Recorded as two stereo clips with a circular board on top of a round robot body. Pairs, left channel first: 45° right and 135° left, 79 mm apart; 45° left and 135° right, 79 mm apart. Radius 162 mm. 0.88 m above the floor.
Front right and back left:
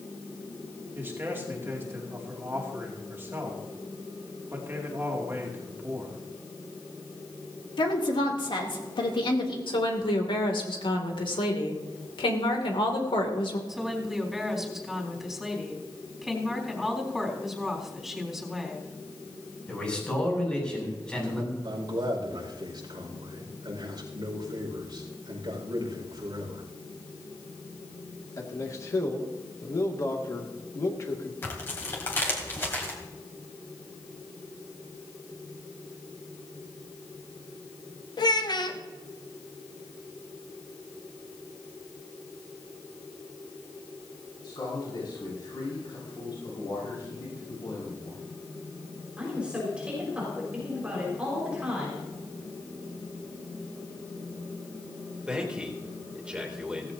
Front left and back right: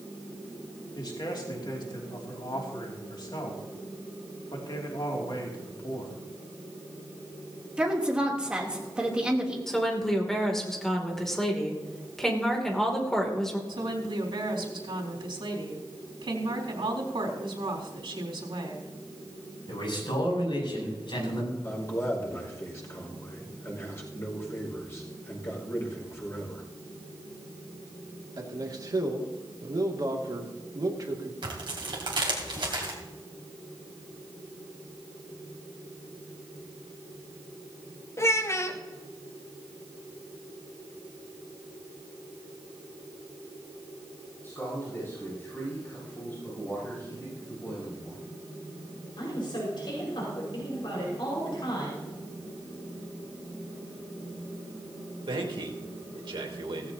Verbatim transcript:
He scarcely tasted of her offering herself, but gave it all away to the poor. Herman Savant says that at the end of each... So when Bleoberis was gone with this lady, King Mark and all the court was... So when Bleoberis was gone with this lady, King Mark and all the court was wroth that she was away. To restore religion, gentlemen. I'm glad that I faced Conway and asked no favors and got rid of him forever. At the next hill, the little doctor looked her... Scald this with three cupfuls of water to make the boiling point. I am so taken up with thinking about it all the time. Thank you, ejaculated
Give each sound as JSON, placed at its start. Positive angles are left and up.
{"t": 0.9, "sound": "a man speaking", "azimuth_deg": 75, "distance_m": 2.5}
{"t": 7.8, "sound": "a woman speaking", "azimuth_deg": -55, "distance_m": 3.0}
{"t": 9.7, "sound": "a woman speaking", "azimuth_deg": -40, "distance_m": 3.0}
{"t": 13.7, "sound": "a woman speaking", "azimuth_deg": -140, "distance_m": 3.5}
{"t": 19.7, "sound": "a man speaking", "azimuth_deg": 35, "distance_m": 7.5}
{"t": 21.6, "sound": "a man speaking", "azimuth_deg": 100, "distance_m": 5.0}
{"t": 28.4, "sound": "a man speaking", "azimuth_deg": -95, "distance_m": 2.5}
{"t": 31.4, "sound": "tearing paper", "azimuth_deg": -110, "distance_m": 2.5}
{"t": 38.2, "sound": "a child speaking", "azimuth_deg": -10, "distance_m": 1.1}
{"t": 44.4, "sound": "a man speaking", "azimuth_deg": -15, "distance_m": 6.5}
{"t": 49.2, "sound": "a woman speaking", "azimuth_deg": 60, "distance_m": 5.0}
{"t": 55.3, "sound": "a man speaking", "azimuth_deg": -145, "distance_m": 3.0}